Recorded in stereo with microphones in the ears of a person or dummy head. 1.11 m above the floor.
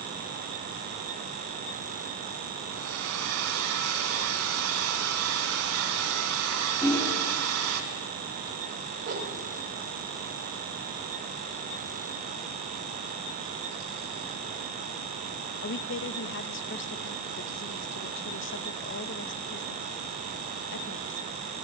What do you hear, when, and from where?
2.7 s a hair dryer: 75° right (ahead or behind), 3 m
6.8 s hammering: 20° left (ahead or behind), 7 m
9.0 s a whoosh: 45° right (ahead or behind), 3.5 m
15.6 s a woman speaking: 50° left (ahead or behind), 1.5 m